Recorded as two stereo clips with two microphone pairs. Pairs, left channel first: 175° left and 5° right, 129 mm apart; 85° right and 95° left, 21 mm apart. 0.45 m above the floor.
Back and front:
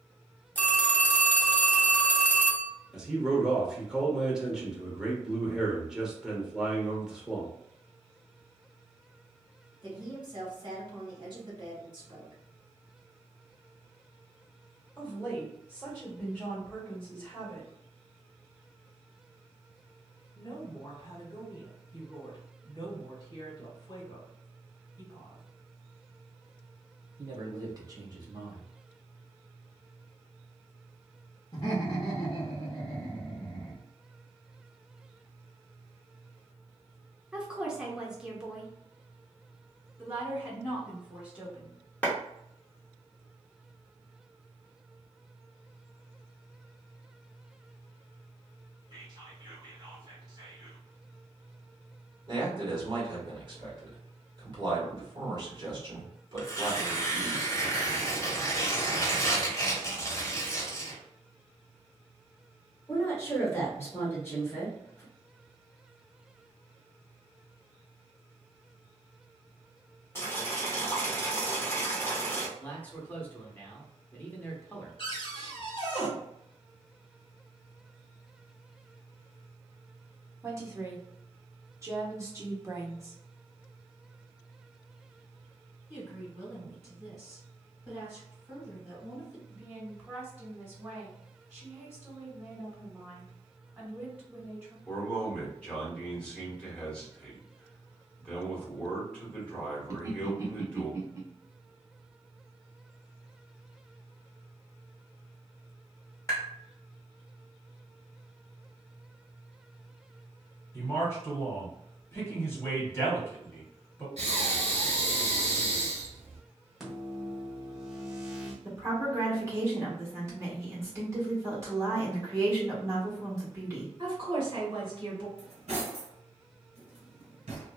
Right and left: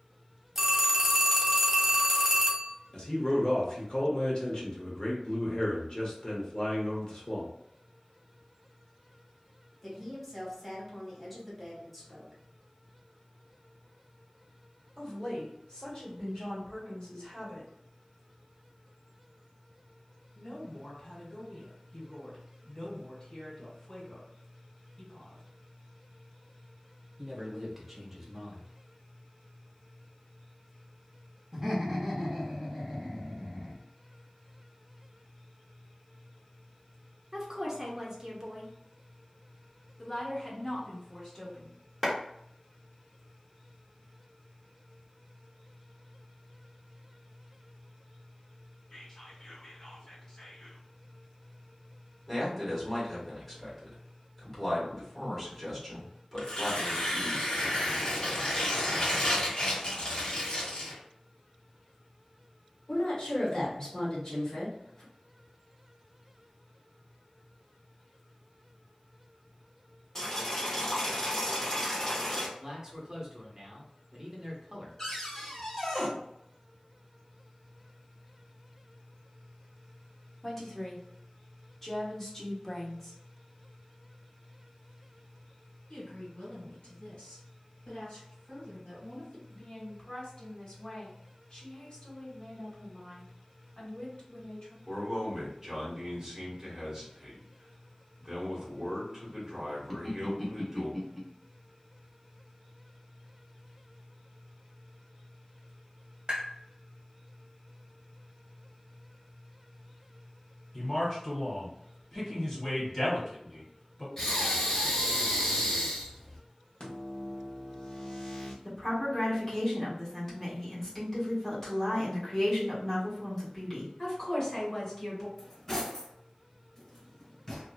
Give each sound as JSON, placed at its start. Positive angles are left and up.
{"t": 0.6, "sound": "a phone ringing", "azimuth_deg": 165, "distance_m": 0.7}
{"t": 2.9, "sound": "a man speaking", "azimuth_deg": -90, "distance_m": 0.9}
{"t": 9.8, "sound": "a woman speaking", "azimuth_deg": 0, "distance_m": 1.3}
{"t": 15.0, "sound": "a woman speaking", "azimuth_deg": -95, "distance_m": 1.5}
{"t": 20.4, "sound": "a woman speaking", "azimuth_deg": -135, "distance_m": 1.3}
{"t": 27.2, "sound": "a man speaking", "azimuth_deg": 20, "distance_m": 0.9}
{"t": 31.5, "sound": "laughter", "azimuth_deg": -175, "distance_m": 0.8}
{"t": 37.3, "sound": "a woman speaking", "azimuth_deg": 80, "distance_m": 0.8}
{"t": 40.0, "sound": "a woman speaking", "azimuth_deg": -75, "distance_m": 1.2}
{"t": 42.0, "sound": "a clap", "azimuth_deg": -140, "distance_m": 0.9}
{"t": 48.9, "sound": "whispering", "azimuth_deg": -35, "distance_m": 1.2}
{"t": 52.3, "sound": "a man speaking", "azimuth_deg": -10, "distance_m": 1.6}
{"t": 56.4, "sound": "tearing paper", "azimuth_deg": -120, "distance_m": 0.8}
{"t": 62.9, "sound": "a woman speaking", "azimuth_deg": -115, "distance_m": 1.3}
{"t": 70.2, "sound": "boiling", "azimuth_deg": -130, "distance_m": 0.8}
{"t": 72.6, "sound": "a man speaking", "azimuth_deg": 120, "distance_m": 0.8}
{"t": 75.0, "sound": "a cupboard door", "azimuth_deg": -150, "distance_m": 1.0}
{"t": 80.4, "sound": "a woman speaking", "azimuth_deg": -25, "distance_m": 0.7}
{"t": 85.9, "sound": "a woman speaking", "azimuth_deg": -80, "distance_m": 1.7}
{"t": 89.5, "sound": "a woman speaking", "azimuth_deg": -80, "distance_m": 1.9}
{"t": 94.9, "sound": "a man speaking", "azimuth_deg": 115, "distance_m": 1.3}
{"t": 99.9, "sound": "laughter", "azimuth_deg": 5, "distance_m": 0.8}
{"t": 106.3, "sound": "tapping", "azimuth_deg": 120, "distance_m": 1.1}
{"t": 110.7, "sound": "a man speaking", "azimuth_deg": -125, "distance_m": 1.4}
{"t": 114.2, "sound": "breathing", "azimuth_deg": -25, "distance_m": 1.3}
{"t": 116.8, "sound": "a microwave", "azimuth_deg": -95, "distance_m": 1.0}
{"t": 118.7, "sound": "a woman speaking", "azimuth_deg": -45, "distance_m": 1.3}
{"t": 124.0, "sound": "a woman speaking", "azimuth_deg": -15, "distance_m": 1.7}
{"t": 125.4, "sound": "cutlery clinking", "azimuth_deg": -15, "distance_m": 1.5}